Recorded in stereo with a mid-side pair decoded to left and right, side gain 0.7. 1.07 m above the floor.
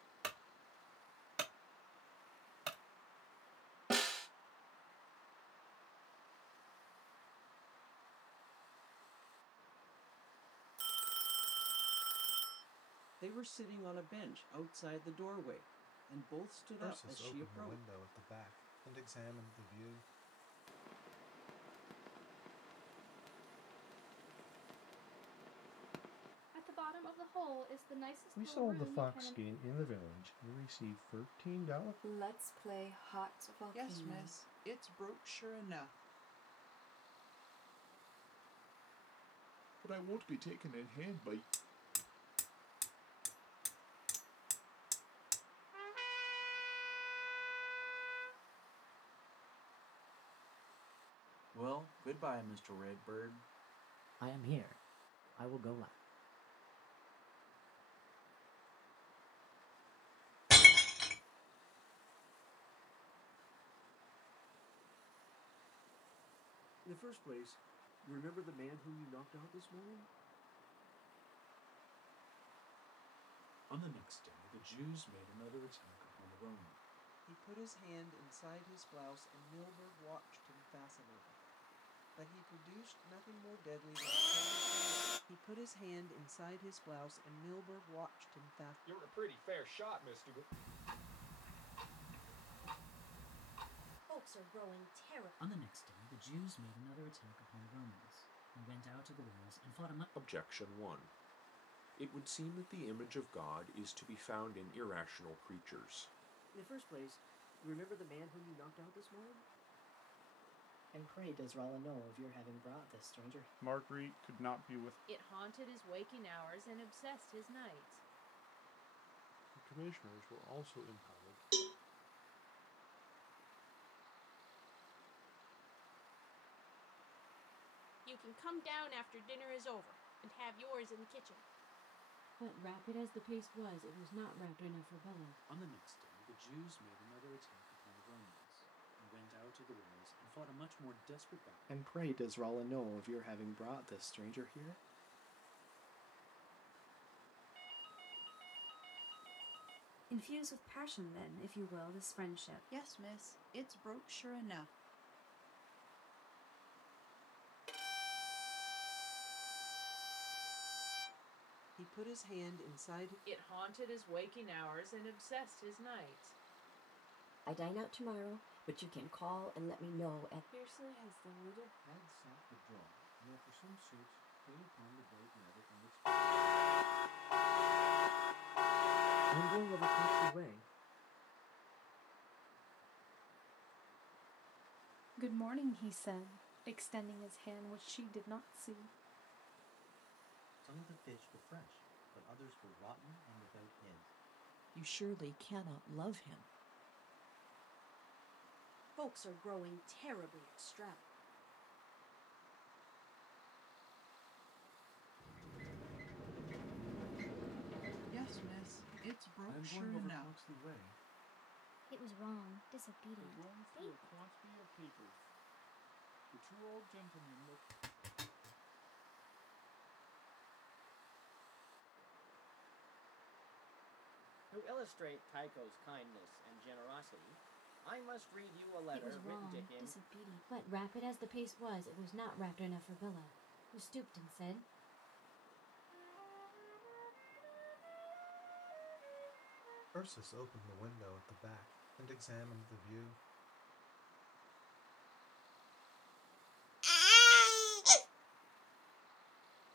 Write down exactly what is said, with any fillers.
They were sitting on a bench outside the doorway, and both stood Ursus up as she approached. Opened the window at the back and examined the view. At the bottom of the hole is the nicest We sold the fox skin in the village and received thirteen dollars. Let's play Hot Volcano. Yes, miss. It's broke sure enough. But I won't be taken in hand by... Well, goodbye, Mister Redbird. I am here. I will go last. In the first place, you remember the man whom you knocked out this morning? On the next day, the Jews made another attack upon the Roman. He put his hand inside his blouse, and Milburg watched him fascinated. But he produced nothing more deadly than a He put his hand inside his blouse, and Milburg watched him fascinated. You're a pretty fair shot, Mister Go- Folks are growing terrible. On the next day, the Jews made another attack upon the Romans, and went out to the walls and fought a much... Objection one. It would seem that the image of God is to be found in irrational creatures. In the first place, you remember the man whom you knocked out this morning? And pray does Rolla know of your having brought this stranger? Marguerite could not be with... It haunted his waking hours and obsessed his nights. The commissioners were also empowered. You can come down after dinner is over, and have yours in the kitchen. But rapid as the pace was, it was not rapid enough for Bella. On the next day, the Jews made another attack upon the Romans, and went out to the walls, and fought a much more desperate battle. And pray does Rolla know of your having brought this stranger here? Infuse with passion, then, if you will, this friendship. Yes, miss. It's broke sure enough. He put his hand inside... It haunted his waking hours and obsessed his nights. I dine out tomorrow, but you can call and let me know at... Fiercely has the little head sought the draw, and after some search, came upon the bright rabbit on its... I'm going over across the way. Good morning, he said, extending his hand, which she did not see. Some of the fish were fresh, but others were rotten and without heads. You surely cannot love him. Folks are growing terribly extravagant. Yes, miss. It's broke sure enough. It was wrong, disobedient. We're going through a quantity of papers. The two old gentlemen looked... To illustrate Tycho's kindness and generosity, I must read you a letter written wrong, to him. Disobedient. But rapid as the pace was, it was not rapid enough for Bella, who stooped and said, Ursus opened the window at the back and examined the view.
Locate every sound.
0.2 s a clunk: 50° right, 1.4 m
3.9 s a snare drum: 30° right, 1.3 m
10.8 s a phone ringing: 55° right, 0.7 m
13.2 s a woman speaking: 40° right, 1.0 m
16.8 s a man speaking: 5° left, 1.2 m
20.7 s a pop: 10° left, 0.6 m
26.5 s a woman speaking: 50° right, 1.2 m
28.4 s a man speaking: 50° left, 0.6 m
32.0 s a woman speaking: 35° right, 1.1 m
33.7 s a woman speaking: 10° right, 1.0 m
39.8 s a man speaking: 30° right, 0.7 m
41.5 s hammering: straight ahead, 1.0 m
45.7 s a trumpet: 35° right, 0.7 m
51.5 s a man speaking: 25° right, 1.1 m
54.2 s a man speaking: 60° right, 0.5 m
60.5 s breaking glass: straight ahead, 1.3 m
66.8 s a man speaking: straight ahead, 0.8 m
73.7 s a man speaking: 65° right, 1.1 m
77.3 s a woman speaking: 15° left, 0.9 m
84.0 s a blender: 15° left, 0.6 m
85.3 s a woman speaking: 5° right, 0.6 m
88.9 s a man speaking: 50° right, 1.3 m
90.5 s ticking: 60° right, 1.5 m
94.1 s a woman speaking: 55° right, 1.4 m
95.4 s a man speaking: 15° left, 1.3 m
100.2 s a man speaking: 10° left, 0.9 m
106.5 s a man speaking: 5° left, 0.9 m
110.9 s a man speaking: 35° right, 1.3 m
113.6 s a man speaking: 40° left, 0.7 m
115.1 s a woman speaking: 45° right, 0.6 m
119.5 s a man speaking: 20° left, 0.6 m
121.5 s a cowbell: 70° right, 0.8 m
128.1 s a woman speaking: 40° left, 0.6 m
132.4 s a woman speaking: 45° right, 0.9 m
135.5 s a man speaking: 20° right, 0.9 m
141.7 s a man speaking: 5° right, 0.8 m
147.6 s a ringtone: 50° right, 1.5 m
150.1 s a woman speaking: 5° right, 1.3 m
152.7 s a woman speaking: 10° right, 0.8 m
157.7 s a violin: 5° right, 1.1 m
161.8 s a woman speaking: straight ahead, 0.9 m
163.3 s a woman speaking: 55° right, 1.2 m
167.5 s a woman speaking: 15° left, 0.9 m
170.5 s a woman speaking: straight ahead, 1.0 m
171.8 s a man speaking: 55° right, 1.5 m
176.1 s a buzzer: 60° left, 0.5 m
179.3 s a man speaking: 25° left, 0.7 m
185.2 s a woman speaking: 10° right, 0.8 m
190.6 s a man speaking: 55° right, 1.5 m
194.8 s a woman speaking: 30° right, 0.6 m
199.0 s a woman speaking: 35° right, 1.1 m
205.2 s a sliding door: straight ahead, 0.6 m
208.1 s a woman speaking: 55° right, 1.7 m
209.5 s a man speaking: 10° left, 1.2 m
211.9 s a woman speaking: 30° left, 0.7 m
213.2 s a man speaking: 35° right, 0.9 m
217.7 s a zipper: 5° right, 1.1 m
224.5 s a man speaking: 55° right, 0.9 m
228.9 s a woman speaking: 30° right, 1.1 m
230.5 s a woman speaking: 20° right, 1.1 m
235.9 s a flute: 55° right, 1.5 m
239.9 s a man speaking: 10° left, 1.1 m
246.8 s a baby crying: 15° left, 0.6 m